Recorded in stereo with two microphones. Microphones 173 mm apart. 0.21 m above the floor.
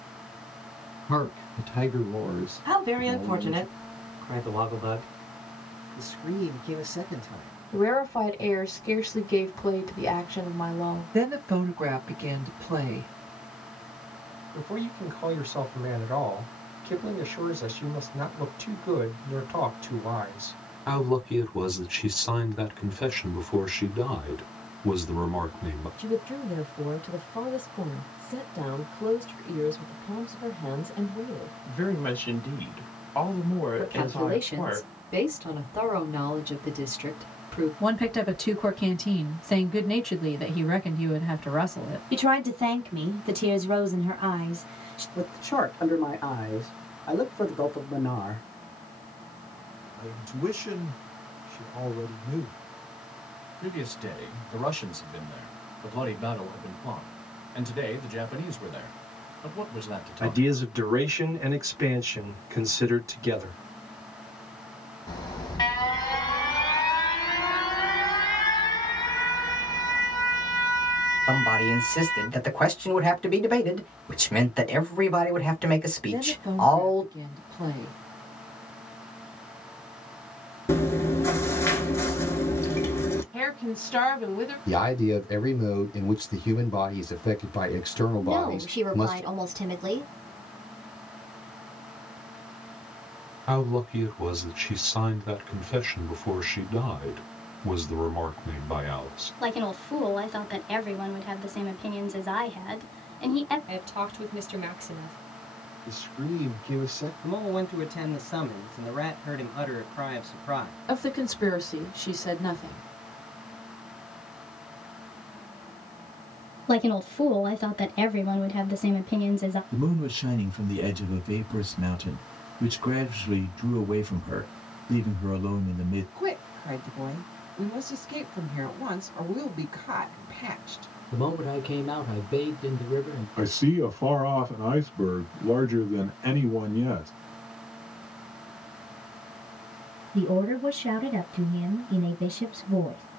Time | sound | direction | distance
1.1 | a man speaking | 20° left (ahead or behind) | 1.5 m
2.6 | a man speaking | 25° right (ahead or behind) | 2 m
6.0 | a man speaking | 15° right (ahead or behind) | 1.9 m
7.7 | a woman speaking | 20° left (ahead or behind) | 1.3 m
11.1 | a woman speaking | 15° right (ahead or behind) | 1.1 m
14.5 | a man speaking | 10° right (ahead or behind) | 1.4 m
20.9 | a man speaking | centre (ahead or behind) | 1.0 m
26.0 | a woman speaking | 10° left (ahead or behind) | 1.3 m
31.7 | a woman speaking | 10° left (ahead or behind) | 1.0 m
33.8 | a woman speaking | 15° right (ahead or behind) | 1.7 m
37.8 | a woman speaking | centre (ahead or behind) | 1.2 m
42.1 | a woman speaking | 35° right (ahead or behind) | 1.1 m
45.1 | a man speaking | 20° left (ahead or behind) | 1.0 m
50.0 | a man speaking | 15° right (ahead or behind) | 1.6 m
53.6 | a man speaking | 5° left (ahead or behind) | 1.4 m
60.2 | a man speaking | 20° right (ahead or behind) | 1.6 m
65.1 | an alarm | 25° left (ahead or behind) | 0.9 m
71.3 | a man speaking | 5° left (ahead or behind) | 1.5 m
76.1 | a woman speaking | 25° right (ahead or behind) | 1.1 m
80.7 | chewing | 15° left (ahead or behind) | 0.7 m
83.3 | a woman speaking | 10° left (ahead or behind) | 1.5 m
84.7 | a man speaking | 25° left (ahead or behind) | 1.0 m
88.2 | a woman speaking | 20° right (ahead or behind) | 2.0 m
93.5 | a man speaking | 5° right (ahead or behind) | 1.3 m
99.4 | a woman speaking | centre (ahead or behind) | 1.0 m
103.7 | a woman speaking | 40° right (ahead or behind) | 1.5 m
105.9 | a man speaking | 20° right (ahead or behind) | 1.7 m
107.2 | a man speaking | 5° left (ahead or behind) | 1.7 m
110.9 | a woman speaking | 20° left (ahead or behind) | 1.0 m
116.7 | a woman speaking | 30° left (ahead or behind) | 1.1 m
119.7 | a man speaking | 25° right (ahead or behind) | 2.0 m
126.2 | a woman speaking | 25° right (ahead or behind) | 1.1 m
131.1 | a man speaking | 30° left (ahead or behind) | 1.1 m
133.4 | a man speaking | 20° right (ahead or behind) | 1.1 m
140.1 | a woman speaking | 35° right (ahead or behind) | 1.9 m